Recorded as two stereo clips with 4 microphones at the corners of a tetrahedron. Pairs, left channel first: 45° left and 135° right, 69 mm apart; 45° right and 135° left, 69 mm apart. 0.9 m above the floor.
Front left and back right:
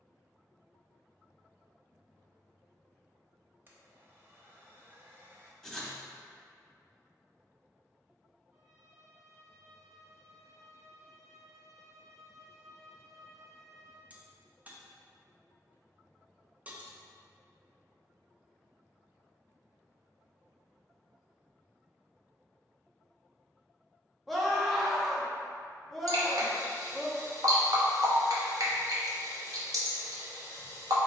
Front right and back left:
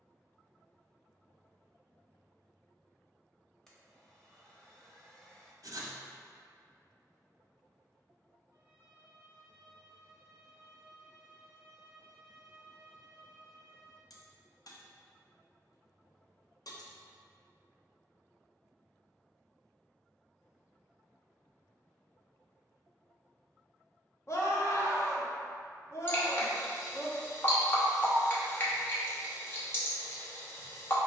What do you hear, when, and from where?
3.7 s a blender: 120° right, 0.7 m
5.6 s writing: 130° left, 0.7 m
8.5 s a violin: 170° right, 0.9 m
14.1 s a crack: 70° right, 0.6 m
24.3 s a scream: 45° right, 0.7 m
26.1 s dripping: 105° right, 0.9 m